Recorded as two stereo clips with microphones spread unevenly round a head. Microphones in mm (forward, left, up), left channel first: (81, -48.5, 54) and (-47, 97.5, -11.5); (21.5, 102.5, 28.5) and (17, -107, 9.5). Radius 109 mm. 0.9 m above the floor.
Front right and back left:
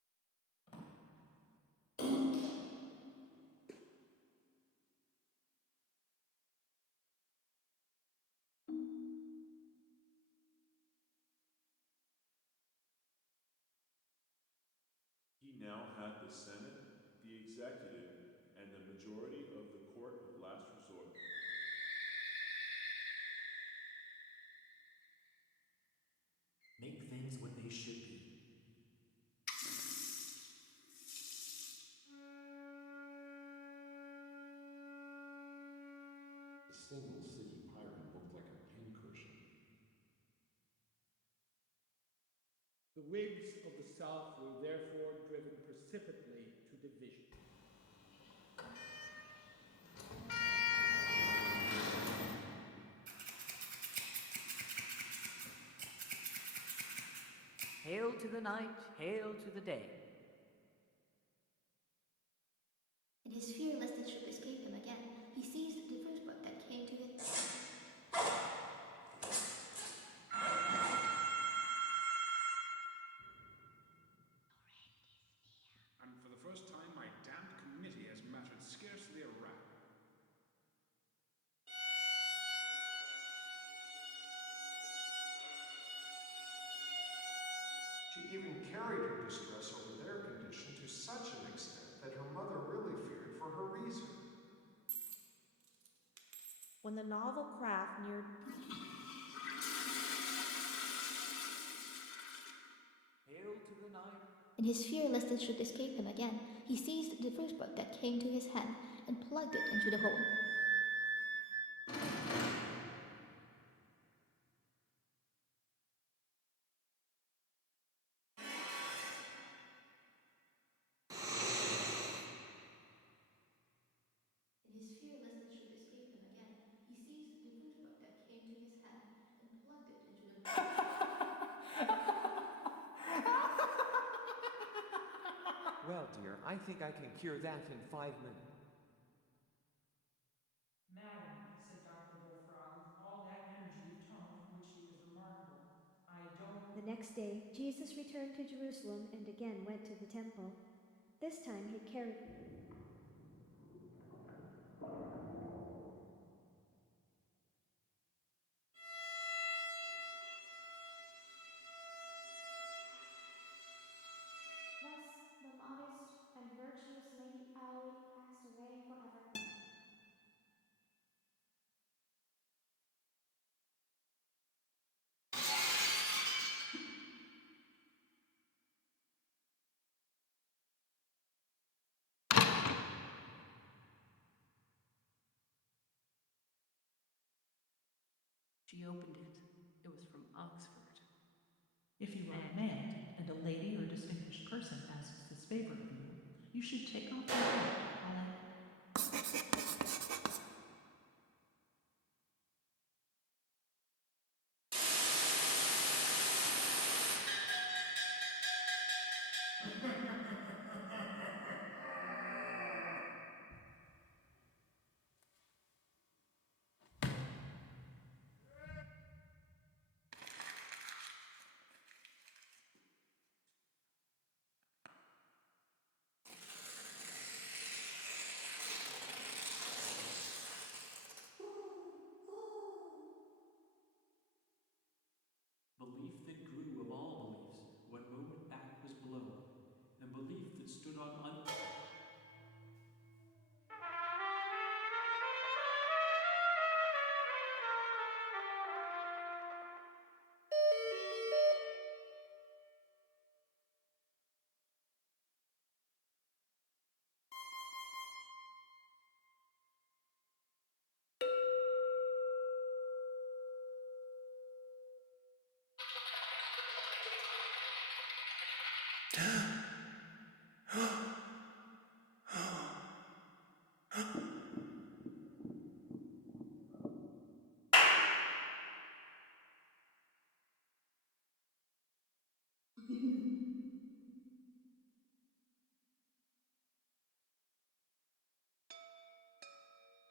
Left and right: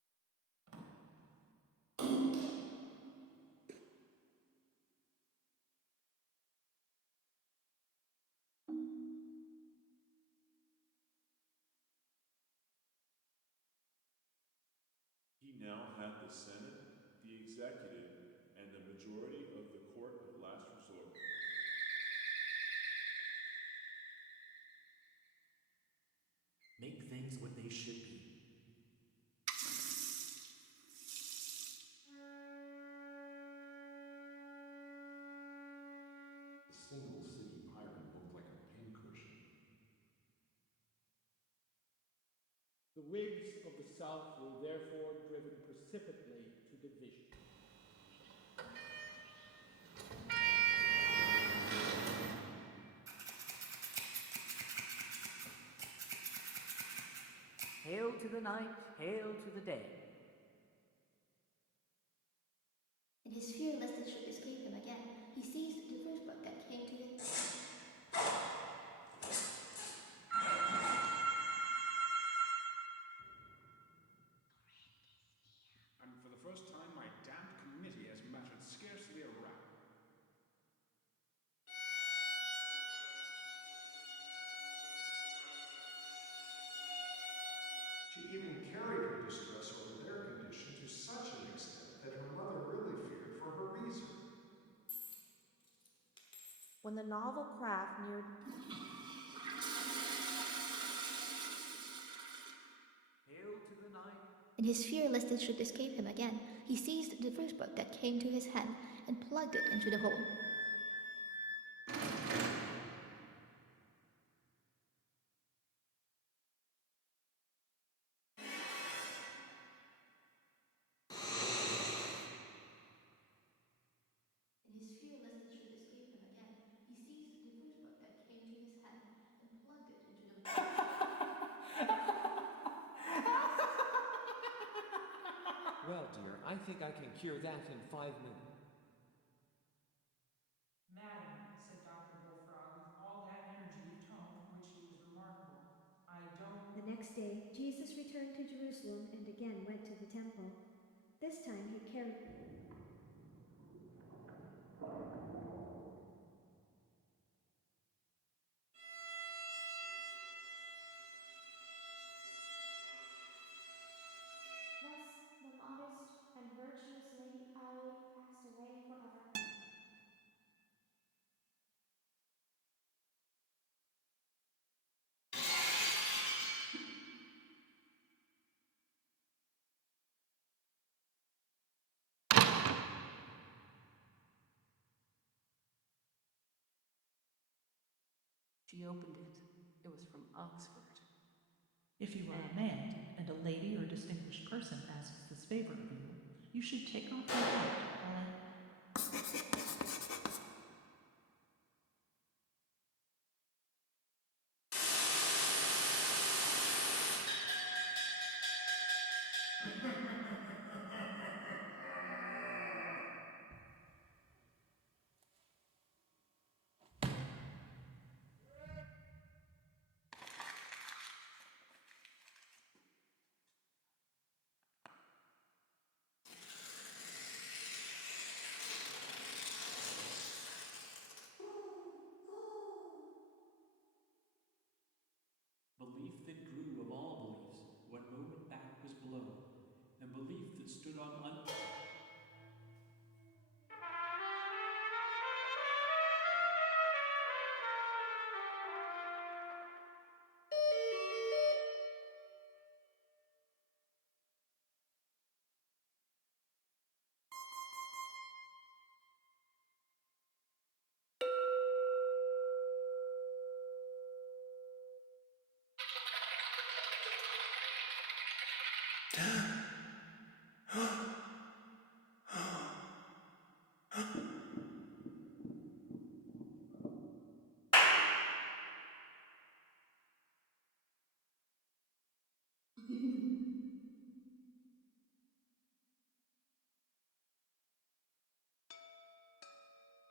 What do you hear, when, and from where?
0.7 s a drawer: 115° right, 2.5 m
2.0 s a splash: 105° right, 4.5 m
3.7 s footsteps: 100° right, 0.9 m
8.7 s a ringtone: 15° right, 1.1 m
15.4 s a man speaking: 145° right, 1.5 m
21.1 s a bird: 115° right, 2 m
26.8 s a man speaking: 70° right, 1.7 m
29.5 s a running tap: 105° right, 1.0 m
32.0 s a flute: 10° left, 1.5 m
36.7 s a man speaking: 80° left, 2.5 m
43.0 s a man speaking: 155° left, 0.6 m
47.3 s a sliding door: 65° right, 1.7 m
53.1 s scissors: 170° right, 1.1 m
57.8 s a man speaking: 165° left, 0.6 m
63.2 s a woman speaking: 140° left, 1.6 m
67.2 s a zipper: 45° left, 2.5 m
70.3 s a phone ringing: 175° right, 4 m
73.2 s a splash: 175° right, 1.8 m
74.5 s whispering: 40° left, 1.3 m
76.0 s a man speaking: 145° left, 1.3 m
81.7 s a violin: 70° left, 1.8 m
88.1 s a man speaking: 45° left, 3.5 m
94.9 s a dropped coin: 160° left, 1.2 m
96.8 s a woman speaking: 20° left, 0.5 m
98.4 s a toilet flushing: 25° right, 1.0 m
103.3 s a man speaking: 85° left, 1.4 m
104.6 s a woman speaking: 125° right, 0.6 m
109.5 s a flute: 120° left, 2.5 m
111.9 s a rattle: 125° right, 1.5 m
118.4 s dishes clattering: 130° left, 4.5 m
121.1 s snoring: 155° left, 1.1 m
124.6 s a woman speaking: 105° left, 3 m
130.4 s laughter: 20° left, 1.1 m
135.8 s a man speaking: 145° left, 0.7 m
140.9 s a woman speaking: 105° right, 5 m
146.8 s a woman speaking: 65° left, 0.6 m
152.2 s a splash: 100° right, 2.5 m
158.7 s a violin: 155° right, 5 m
164.8 s a woman speaking: 155° right, 1.7 m
169.3 s a guitar: 105° right, 0.6 m
175.3 s breaking glass: 55° left, 3.5 m
176.7 s a whoosh: 135° right, 1.9 m
182.3 s a door slam: 75° right, 0.6 m
188.7 s a woman speaking: 20° right, 1.0 m
192.0 s a woman speaking: 80° right, 0.8 m
197.3 s a gunshot: 105° left, 4.5 m
198.9 s writing: 120° left, 0.5 m
204.7 s a hiss: 80° left, 2.5 m
207.3 s a bell: 160° left, 4.5 m
209.6 s laughter: 90° left, 5 m
213.5 s a thud: 25° right, 0.8 m
220.1 s crumpling: 165° left, 0.8 m
226.2 s tearing paper: 60° left, 1.1 m
231.4 s a bird: 75° left, 3.5 m
235.8 s a man speaking: 45° right, 1.8 m
241.4 s a bell: 150° left, 2 m
243.7 s a trumpet: 40° left, 1.4 m
250.5 s a doorbell: 95° left, 1.6 m
257.3 s an alarm clock: 105° right, 3.5 m
261.2 s a clink: 5° right, 0.8 m
265.8 s typing on a keyboard: 125° right, 1.2 m
269.1 s a gasp: 145° left, 0.9 m
274.1 s tapping: 45° left, 1.0 m
277.7 s a clap: 20° left, 1.9 m
282.8 s a giggle: 160° right, 1.9 m
288.7 s a chime: 80° left, 0.7 m